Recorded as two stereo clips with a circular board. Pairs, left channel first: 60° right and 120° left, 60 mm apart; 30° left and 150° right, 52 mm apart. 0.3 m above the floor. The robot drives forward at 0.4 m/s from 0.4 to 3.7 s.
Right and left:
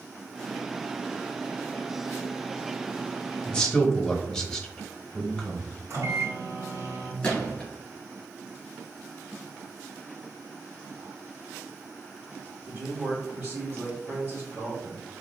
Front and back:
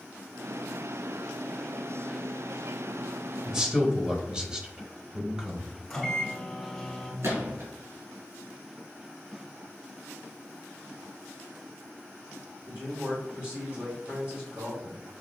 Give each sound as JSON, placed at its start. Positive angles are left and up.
{"t": 3.5, "sound": "a man speaking", "azimuth_deg": -100, "distance_m": 0.9}
{"t": 5.9, "sound": "a microwave", "azimuth_deg": 115, "distance_m": 1.7}
{"t": 7.2, "sound": "a gunshot", "azimuth_deg": -135, "distance_m": 2.0}
{"t": 12.7, "sound": "a man speaking", "azimuth_deg": 170, "distance_m": 2.0}